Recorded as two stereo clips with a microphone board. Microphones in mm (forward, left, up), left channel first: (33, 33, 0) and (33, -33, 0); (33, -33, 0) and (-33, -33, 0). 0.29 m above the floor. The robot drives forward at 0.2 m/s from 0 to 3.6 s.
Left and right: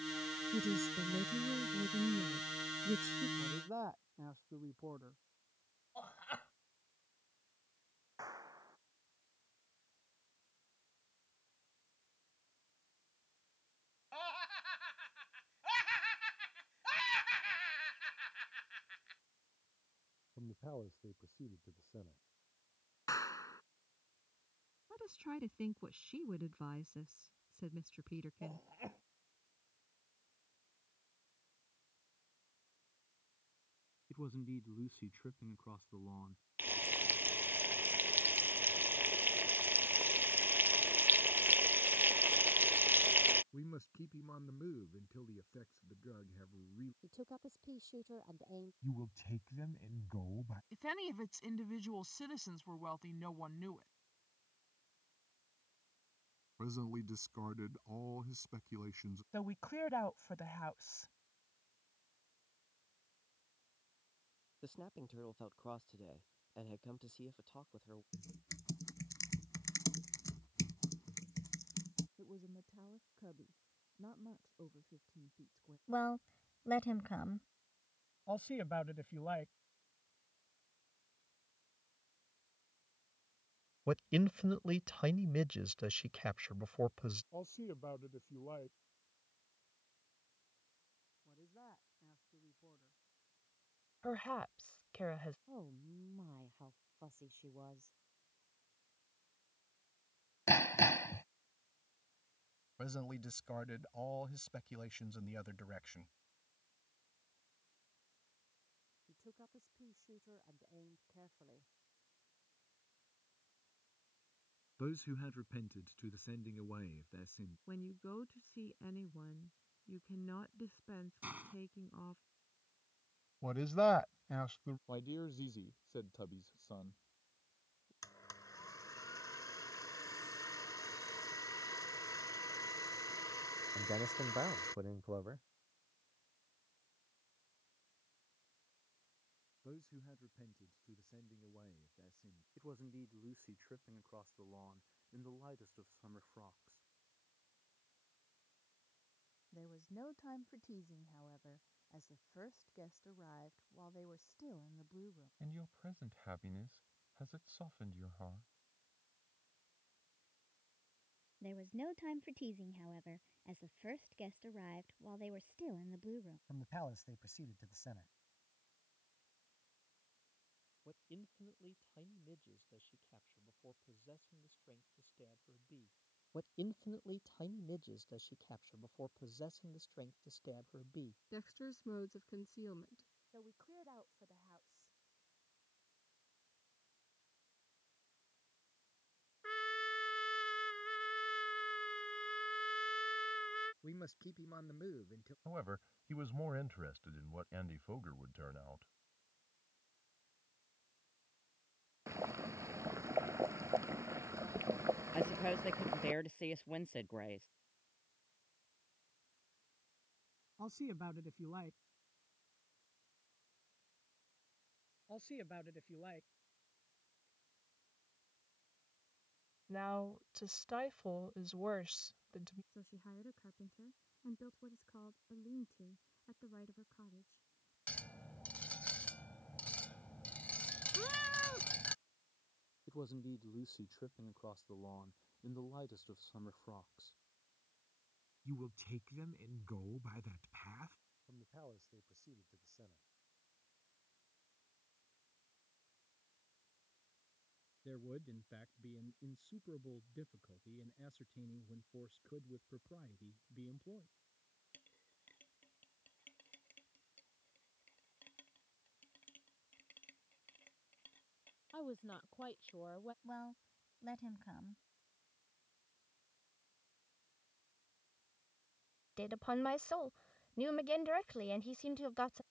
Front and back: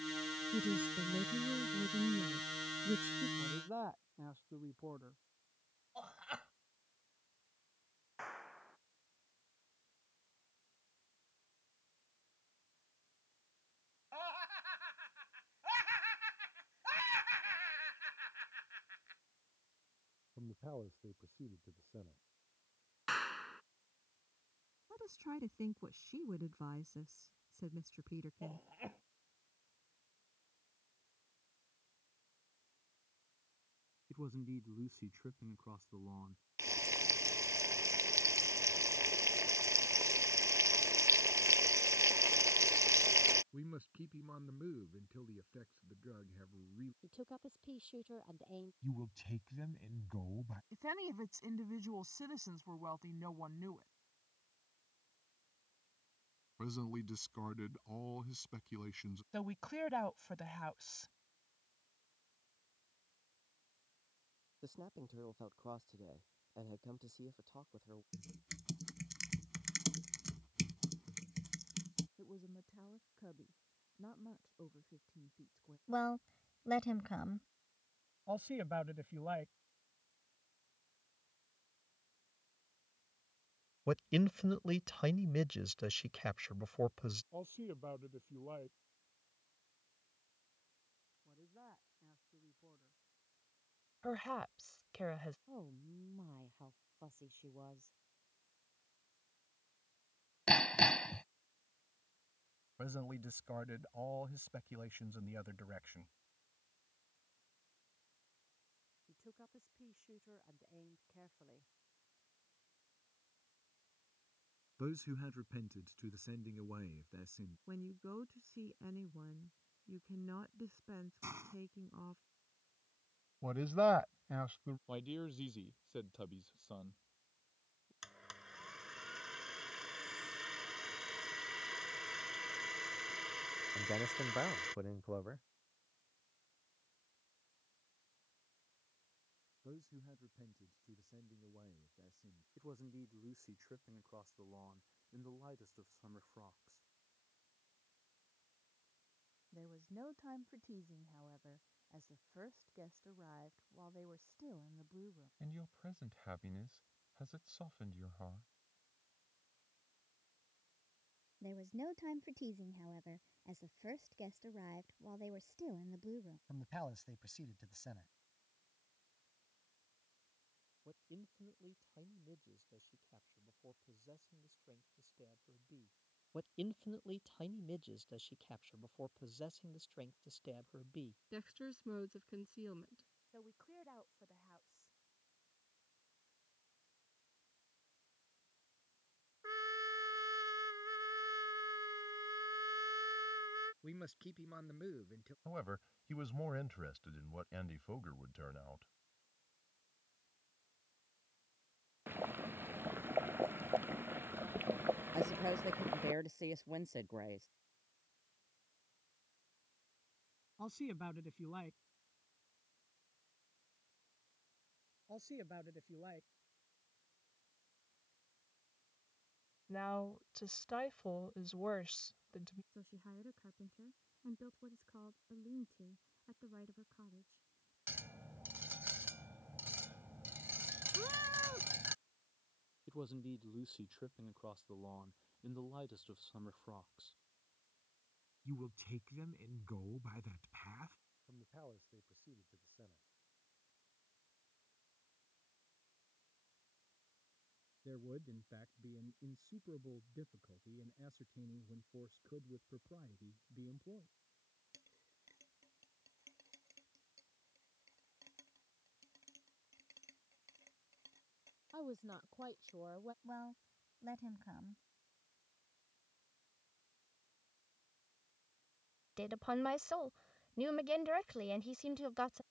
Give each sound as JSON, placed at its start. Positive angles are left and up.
{"t": 0.5, "sound": "a woman speaking", "azimuth_deg": -115}
{"t": 3.4, "sound": "a man speaking", "azimuth_deg": -125}
{"t": 6.0, "sound": "a man speaking", "azimuth_deg": 120}
{"t": 8.2, "sound": "a clap", "azimuth_deg": -95}
{"t": 14.1, "sound": "laughter", "azimuth_deg": 170}
{"t": 20.4, "sound": "a man speaking", "azimuth_deg": 130}
{"t": 23.1, "sound": "a clap", "azimuth_deg": 90}
{"t": 24.9, "sound": "a woman speaking", "azimuth_deg": -160}
{"t": 28.4, "sound": "a man speaking", "azimuth_deg": -125}
{"t": 34.1, "sound": "a man speaking", "azimuth_deg": 145}
{"t": 36.6, "sound": "frying", "azimuth_deg": -145}
{"t": 43.5, "sound": "a man speaking", "azimuth_deg": 115}
{"t": 47.0, "sound": "a woman speaking", "azimuth_deg": -110}
{"t": 48.8, "sound": "a man speaking", "azimuth_deg": 85}
{"t": 50.7, "sound": "a woman speaking", "azimuth_deg": 180}
{"t": 56.6, "sound": "a man speaking", "azimuth_deg": -95}
{"t": 59.3, "sound": "a woman speaking", "azimuth_deg": 85}
{"t": 64.6, "sound": "a man speaking", "azimuth_deg": 165}
{"t": 68.1, "sound": "typing on a keyboard", "azimuth_deg": 95}
{"t": 72.2, "sound": "a woman speaking", "azimuth_deg": -100}
{"t": 75.9, "sound": "a woman speaking", "azimuth_deg": 60}
{"t": 78.3, "sound": "a man speaking", "azimuth_deg": 135}
{"t": 83.9, "sound": "a man speaking", "azimuth_deg": -110}
{"t": 87.3, "sound": "a man speaking", "azimuth_deg": 130}
{"t": 91.2, "sound": "a man speaking", "azimuth_deg": 125}
{"t": 94.0, "sound": "a woman speaking", "azimuth_deg": 80}
{"t": 95.5, "sound": "a woman speaking", "azimuth_deg": -135}
{"t": 100.5, "sound": "hammering", "azimuth_deg": 70}
{"t": 102.8, "sound": "a man speaking", "azimuth_deg": 165}
{"t": 109.1, "sound": "a woman speaking", "azimuth_deg": -100}
{"t": 114.8, "sound": "a man speaking", "azimuth_deg": 140}
{"t": 117.7, "sound": "a woman speaking", "azimuth_deg": 140}
{"t": 121.2, "sound": "a hiss", "azimuth_deg": -150}
{"t": 123.4, "sound": "a man speaking", "azimuth_deg": 150}
{"t": 124.9, "sound": "a man speaking", "azimuth_deg": 100}
{"t": 128.0, "sound": "a blender", "azimuth_deg": 95}
{"t": 133.8, "sound": "a man speaking", "azimuth_deg": -95}
{"t": 139.6, "sound": "a man speaking", "azimuth_deg": 170}
{"t": 142.6, "sound": "a man speaking", "azimuth_deg": -145}
{"t": 149.5, "sound": "a woman speaking", "azimuth_deg": 130}
{"t": 155.4, "sound": "a man speaking", "azimuth_deg": -120}
{"t": 161.4, "sound": "a woman speaking", "azimuth_deg": -155}
{"t": 166.5, "sound": "a man speaking", "azimuth_deg": 80}
{"t": 170.8, "sound": "a man speaking", "azimuth_deg": 150}
{"t": 176.3, "sound": "a man speaking", "azimuth_deg": 95}
{"t": 181.3, "sound": "a woman speaking", "azimuth_deg": 105}
{"t": 183.3, "sound": "a woman speaking", "azimuth_deg": -100}
{"t": 189.4, "sound": "a trumpet", "azimuth_deg": 165}
{"t": 193.8, "sound": "a man speaking", "azimuth_deg": 90}
{"t": 195.4, "sound": "a man speaking", "azimuth_deg": -85}
{"t": 202.1, "sound": "boiling", "azimuth_deg": -125}
{"t": 205.1, "sound": "a woman speaking", "azimuth_deg": 160}
{"t": 210.6, "sound": "a man speaking", "azimuth_deg": -90}
{"t": 215.1, "sound": "a man speaking", "azimuth_deg": 160}
{"t": 219.7, "sound": "a woman speaking", "azimuth_deg": -40}
{"t": 222.7, "sound": "a woman speaking", "azimuth_deg": 135}
{"t": 227.9, "sound": "a clink", "azimuth_deg": 145}
{"t": 230.9, "sound": "a cat meowing", "azimuth_deg": 180}
{"t": 232.9, "sound": "a man speaking", "azimuth_deg": 105}
{"t": 238.4, "sound": "a man speaking", "azimuth_deg": -135}
{"t": 241.3, "sound": "a man speaking", "azimuth_deg": -120}
{"t": 247.8, "sound": "a man speaking", "azimuth_deg": 180}
{"t": 254.7, "sound": "a clink", "azimuth_deg": 150}
{"t": 261.7, "sound": "a woman speaking", "azimuth_deg": 155}
{"t": 263.2, "sound": "a woman speaking", "azimuth_deg": 160}
{"t": 269.2, "sound": "a woman speaking", "azimuth_deg": 120}